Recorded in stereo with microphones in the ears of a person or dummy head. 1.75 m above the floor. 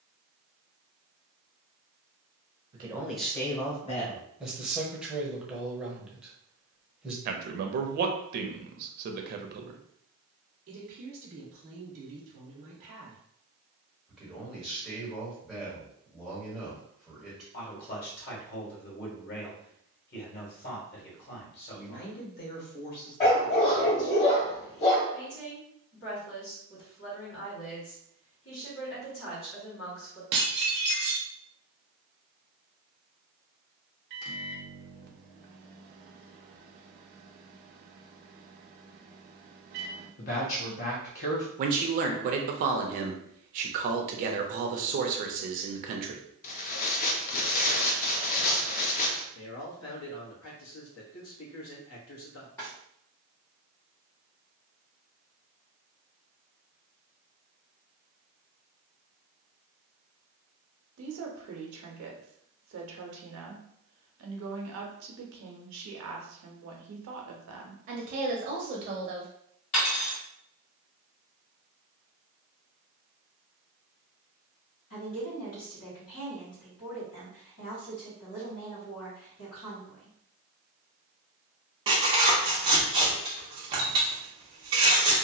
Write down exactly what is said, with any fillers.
We could only stave off battle. As the secretary looked all around it, his "And remember what things?" said the Caterpillar. "It appears to be a plain duty thrown in my path." "We could only stave off battle long enough for it." Otto clutched tight hold of the wooden rail. He had no thought that he had climbed so far. "United their forces..." Fainting, breathless, with fluttering eyelids, he shivered at the touch of the monk's foot. The bachelor backed carefully. When she learned what had befallen him, she called together all the sorceresses in the country. They are all founded on the practices that good speakers and actors adopt. "These are pretty trinkets," said Troutina, and going up to the king she asked him what he thought of them. "And a tale is also told of..." Having given notice to their companions, they boarded them, and also took the little man-of-war, their convoy.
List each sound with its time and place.
2.7 s a man speaking: 25° right (ahead or behind), 0.7 m; by 4.3 s 35° left (ahead or behind), 1.4 m
4.4 s a man speaking: 5° right (ahead or behind), 0.8 m
7.2 s a man speaking: 50° right (ahead or behind), 0.6 m
10.7 s a woman speaking: 40° right (ahead or behind), 0.8 m
14.1 s a man speaking: centre (ahead or behind), 1.3 m
17.5 s a man speaking: 60° left (ahead or behind), 1.5 m
21.7 s a man speaking: 55° left (ahead or behind), 1.3 m
23.2 s a dog barking: 35° left (ahead or behind), 1.9 m
25.1 s a woman speaking: 70° left (ahead or behind), 1.7 m
30.3 s dishes clattering: 30° right (ahead or behind), 0.8 m
34.1 s a microwave: 45° right (ahead or behind), 0.6 m
40.2 s a woman speaking: 40° left (ahead or behind), 0.8 m
41.6 s a man speaking: 45° right (ahead or behind), 0.6 m
46.4 s tearing paper: 45° left (ahead or behind), 0.5 m
49.4 s a man speaking: 80° left, 1.1 m
52.6 s a drawer: 15° left (ahead or behind), 0.8 m
61.0 s a woman speaking: 75° right (ahead or behind), 0.8 m
67.9 s a woman speaking: 40° right (ahead or behind), 0.8 m
69.7 s cutlery clinking: 35° left (ahead or behind), 1.2 m
74.9 s a woman speaking: 65° left (ahead or behind), 1.8 m
81.9 s tearing paper: 25° right (ahead or behind), 0.8 m